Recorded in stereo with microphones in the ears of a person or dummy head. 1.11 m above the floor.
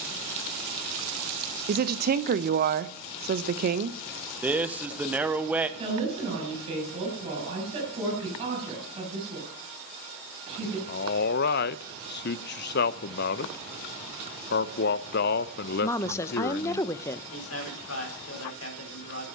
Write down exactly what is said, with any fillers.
Is it to tinker you are, says the king. This is the narrow way. Now listen, all you faithfuls, while I set forth the object of this work. All right, suit yourself about it. Park walked off and left. Mama says I am never with him. He savage five killed our captain and brought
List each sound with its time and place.
1.7 s a woman speaking: 45° right (ahead or behind), 0.8 m
4.4 s a man speaking: 5° right (ahead or behind), 0.7 m
5.8 s a woman speaking: 30° right (ahead or behind), 6 m
10.9 s a man speaking: 50° left (ahead or behind), 0.7 m
15.8 s a woman speaking: 20° left (ahead or behind), 0.5 m
17.3 s a man speaking: 80° left, 4 m